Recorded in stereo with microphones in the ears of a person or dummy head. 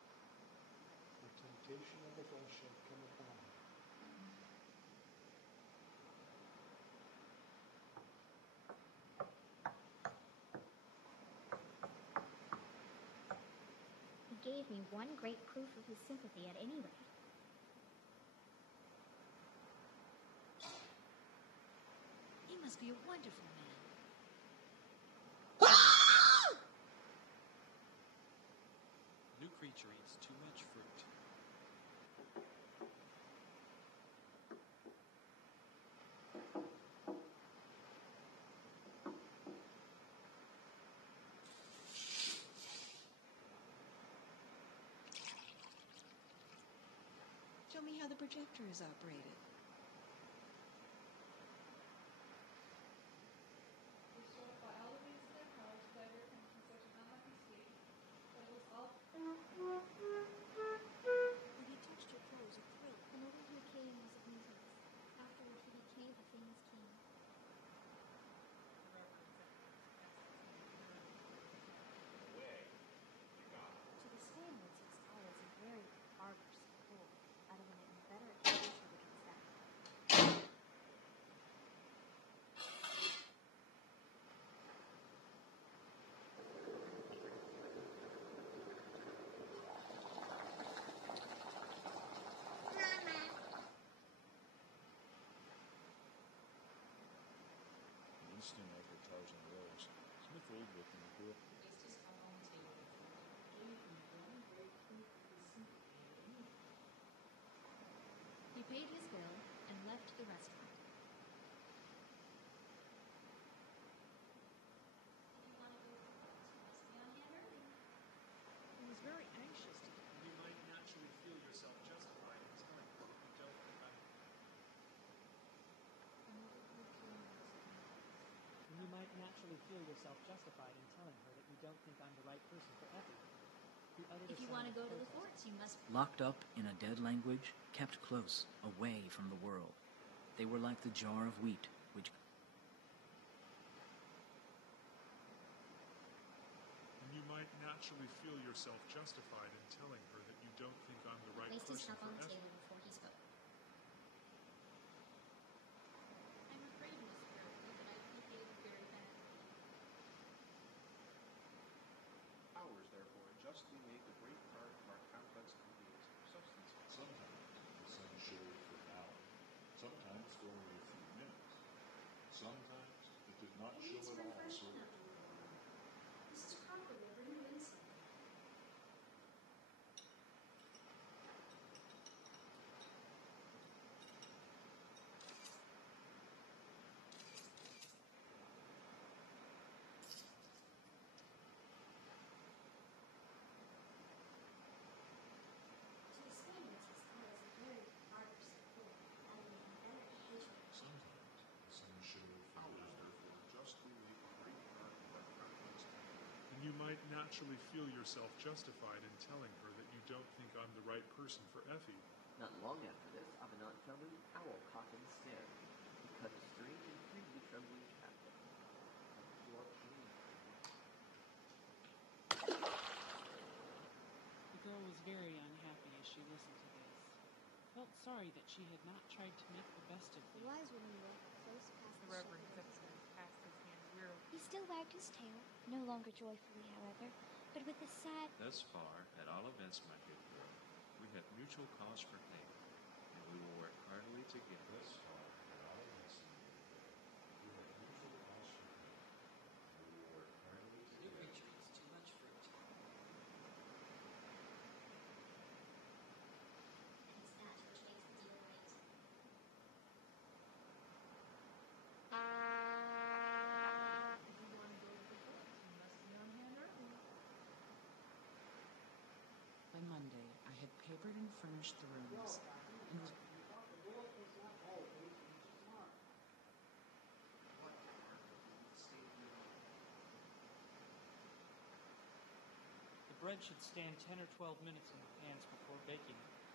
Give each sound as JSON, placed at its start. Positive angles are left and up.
{"t": 1.2, "sound": "a man speaking", "side_deg": -20, "distance_m": 4.0}
{"t": 4.0, "sound": "a ringtone", "side_deg": -40, "distance_m": 8.0}
{"t": 8.0, "sound": "knocking", "side_deg": -70, "distance_m": 1.0}
{"t": 14.3, "sound": "a woman speaking", "side_deg": 15, "distance_m": 1.1}
{"t": 20.6, "sound": "a gunshot", "side_deg": 5, "distance_m": 10.0}
{"t": 22.5, "sound": "a woman speaking", "side_deg": 65, "distance_m": 0.9}
{"t": 25.6, "sound": "a scream", "side_deg": -40, "distance_m": 0.5}
{"t": 29.3, "sound": "a man speaking", "side_deg": 60, "distance_m": 1.0}
{"t": 32.2, "sound": "knocking", "side_deg": 55, "distance_m": 0.7}
{"t": 36.3, "sound": "knocking", "side_deg": 0, "distance_m": 1.9}
{"t": 41.5, "sound": "chopping", "side_deg": -50, "distance_m": 4.5}
{"t": 45.1, "sound": "a splash", "side_deg": 40, "distance_m": 0.7}
{"t": 47.7, "sound": "a woman speaking", "side_deg": 40, "distance_m": 1.1}
{"t": 54.1, "sound": "a woman speaking", "side_deg": -10, "distance_m": 6.0}
{"t": 59.1, "sound": "a flute", "side_deg": 5, "distance_m": 1.6}
{"t": 61.6, "sound": "a woman speaking", "side_deg": 70, "distance_m": 1.0}
{"t": 63.1, "sound": "a woman speaking", "side_deg": 75, "distance_m": 1.6}
{"t": 68.8, "sound": "a woman speaking", "side_deg": -40, "distance_m": 3.5}
{"t": 72.1, "sound": "a man speaking", "side_deg": 0, "distance_m": 5.5}
{"t": 74.0, "sound": "a woman speaking", "side_deg": 5, "distance_m": 2.5}
{"t": 78.5, "sound": "a door slam", "side_deg": 30, "distance_m": 1.5}
{"t": 82.6, "sound": "dishes clattering", "side_deg": 35, "distance_m": 3.5}
{"t": 86.4, "sound": "boiling", "side_deg": -30, "distance_m": 3.5}
{"t": 92.7, "sound": "a child speaking", "side_deg": -40, "distance_m": 0.6}
{"t": 98.2, "sound": "a man speaking", "side_deg": 25, "distance_m": 0.8}
{"t": 101.4, "sound": "a woman speaking", "side_deg": -85, "distance_m": 7.5}
{"t": 103.4, "sound": "a woman speaking", "side_deg": -85, "distance_m": 5.0}
{"t": 108.5, "sound": "a woman speaking", "side_deg": 60, "distance_m": 0.9}
{"t": 115.3, "sound": "a woman speaking", "side_deg": -65, "distance_m": 8.5}
{"t": 118.8, "sound": "a man speaking", "side_deg": 45, "distance_m": 0.5}
{"t": 120.1, "sound": "a man speaking", "side_deg": -65, "distance_m": 3.5}
{"t": 123.0, "sound": "a pop", "side_deg": -35, "distance_m": 8.5}
{"t": 126.3, "sound": "a woman speaking", "side_deg": -25, "distance_m": 3.5}
{"t": 128.7, "sound": "a man speaking", "side_deg": 5, "distance_m": 0.6}
{"t": 134.3, "sound": "a woman speaking", "side_deg": -80, "distance_m": 1.3}
{"t": 135.9, "sound": "a man speaking", "side_deg": -75, "distance_m": 0.5}
{"t": 147.0, "sound": "a man speaking", "side_deg": 80, "distance_m": 0.8}
{"t": 151.4, "sound": "a woman speaking", "side_deg": -55, "distance_m": 2.5}
{"t": 156.5, "sound": "a woman speaking", "side_deg": -45, "distance_m": 3.0}
{"t": 162.6, "sound": "a man speaking", "side_deg": -20, "distance_m": 2.5}
{"t": 166.9, "sound": "a man speaking", "side_deg": -25, "distance_m": 4.0}
{"t": 173.7, "sound": "a woman speaking", "side_deg": -85, "distance_m": 5.5}
{"t": 180.0, "sound": "a clink", "side_deg": -80, "distance_m": 4.5}
{"t": 185.2, "sound": "a camera shutter", "side_deg": 0, "distance_m": 5.0}
{"t": 190.0, "sound": "a dropped coin", "side_deg": -60, "distance_m": 4.0}
{"t": 196.1, "sound": "a woman speaking", "side_deg": -65, "distance_m": 8.0}
{"t": 200.7, "sound": "a man speaking", "side_deg": -75, "distance_m": 5.0}
{"t": 202.6, "sound": "a man speaking", "side_deg": -90, "distance_m": 3.5}
{"t": 206.5, "sound": "a man speaking", "side_deg": 70, "distance_m": 1.1}
{"t": 212.4, "sound": "a man speaking", "side_deg": 20, "distance_m": 1.7}
{"t": 219.2, "sound": "a man speaking", "side_deg": -20, "distance_m": 3.5}
{"t": 220.6, "sound": "typing on a keyboard", "side_deg": -85, "distance_m": 7.0}
{"t": 222.3, "sound": "a splash", "side_deg": -15, "distance_m": 0.6}
{"t": 224.5, "sound": "a woman speaking", "side_deg": 40, "distance_m": 0.5}
{"t": 230.3, "sound": "a woman speaking", "side_deg": -50, "distance_m": 0.6}
{"t": 232.0, "sound": "a woman speaking", "side_deg": 5, "distance_m": 1.4}
{"t": 234.3, "sound": "a woman speaking", "side_deg": -5, "distance_m": 0.5}
{"t": 238.4, "sound": "a man speaking", "side_deg": 70, "distance_m": 1.3}
{"t": 244.7, "sound": "a man speaking", "side_deg": -90, "distance_m": 5.0}
{"t": 250.9, "sound": "a man speaking", "side_deg": -70, "distance_m": 5.0}
{"t": 257.1, "sound": "a woman speaking", "side_deg": -75, "distance_m": 6.0}
{"t": 262.1, "sound": "a trumpet", "side_deg": 60, "distance_m": 0.5}
{"t": 264.3, "sound": "a woman speaking", "side_deg": -55, "distance_m": 1.8}
{"t": 269.7, "sound": "a woman speaking", "side_deg": -80, "distance_m": 1.1}
{"t": 272.1, "sound": "a man speaking", "side_deg": -25, "distance_m": 5.0}
{"t": 277.4, "sound": "a man speaking", "side_deg": -85, "distance_m": 9.0}
{"t": 283.1, "sound": "a man speaking", "side_deg": 35, "distance_m": 1.0}